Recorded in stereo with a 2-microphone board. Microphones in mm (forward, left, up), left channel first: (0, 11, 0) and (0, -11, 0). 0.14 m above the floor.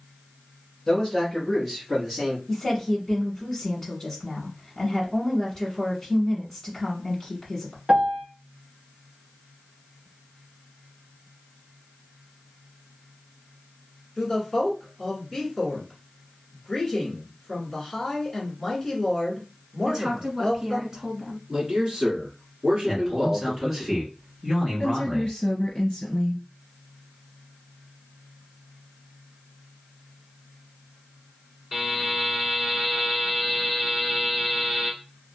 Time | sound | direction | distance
0.9 | a man speaking | 25° left (ahead or behind) | 1.5 m
2.5 | a woman speaking | 10° left (ahead or behind) | 1.3 m
7.9 | a piano | 45° right (ahead or behind) | 0.5 m
14.2 | a woman speaking | 15° left (ahead or behind) | 1.6 m
19.9 | a woman speaking | 35° right (ahead or behind) | 1.2 m
21.5 | a man speaking | 25° right (ahead or behind) | 1.3 m
22.9 | a man speaking | 5° right (ahead or behind) | 1.4 m
24.8 | a woman speaking | 45° left (ahead or behind) | 1.8 m
31.7 | a buzzer | 15° right (ahead or behind) | 1.8 m